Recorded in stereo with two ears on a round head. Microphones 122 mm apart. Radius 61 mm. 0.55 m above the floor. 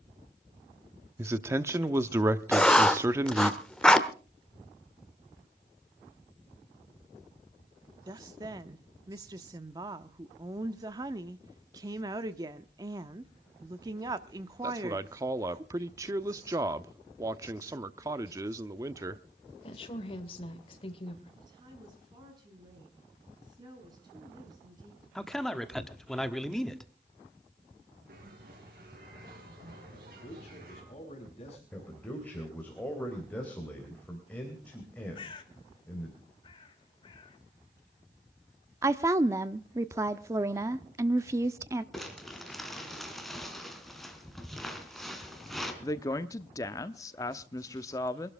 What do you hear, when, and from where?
1.2 s a man speaking: 20° right (ahead or behind), 0.7 m
2.5 s writing: 5° left (ahead or behind), 1.0 m
8.1 s a woman speaking: 25° right (ahead or behind), 0.9 m
14.6 s a man speaking: 25° right (ahead or behind), 0.7 m
19.6 s a woman speaking: 40° left (ahead or behind), 2 m
21.4 s a woman speaking: 30° right (ahead or behind), 6.5 m
25.1 s a man speaking: 5° left (ahead or behind), 1.2 m
28.1 s a bell: 75° right (ahead or behind), 5.5 m
29.9 s a man speaking: 40° left (ahead or behind), 5 m
31.7 s a man speaking: 10° left (ahead or behind), 3 m
35.1 s a bird: 35° left (ahead or behind), 1.9 m
38.8 s a woman speaking: 20° right (ahead or behind), 0.7 m
41.9 s crumpling: centre (ahead or behind), 2 m
45.8 s a woman speaking: 25° left (ahead or behind), 0.7 m